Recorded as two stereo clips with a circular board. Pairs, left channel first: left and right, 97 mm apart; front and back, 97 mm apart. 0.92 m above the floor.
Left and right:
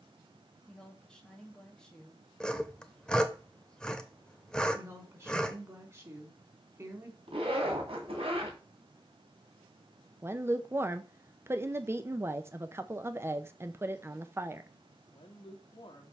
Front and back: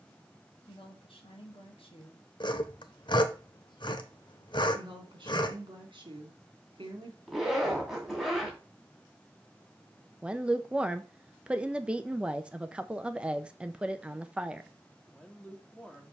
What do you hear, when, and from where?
0.7 s a woman speaking: 10° left, 1.8 m
2.4 s sawing: 10° left, 0.8 m
4.8 s a woman speaking: 150° right, 3 m
7.3 s a zipper: 95° right, 2.5 m
10.2 s a woman speaking: 115° right, 0.6 m
15.1 s a woman speaking: 75° left, 1.4 m